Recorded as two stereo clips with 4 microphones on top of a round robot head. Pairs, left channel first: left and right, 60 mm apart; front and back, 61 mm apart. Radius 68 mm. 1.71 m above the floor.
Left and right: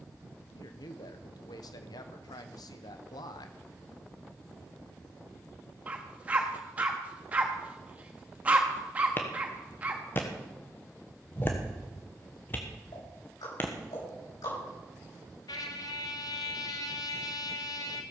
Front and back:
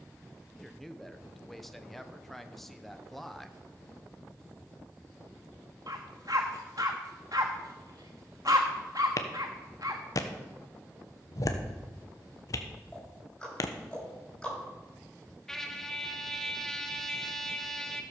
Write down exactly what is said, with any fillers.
Peter knew better than to waste any effort trying to see that fly.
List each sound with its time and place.
0.6 s a man speaking: 85° left, 1.2 m
5.9 s a dog barking: 145° right, 1.2 m
9.2 s a clap: 25° left, 1.3 m
12.9 s ticking: 75° left, 9.5 m
15.5 s a trumpet: 80° left, 1.0 m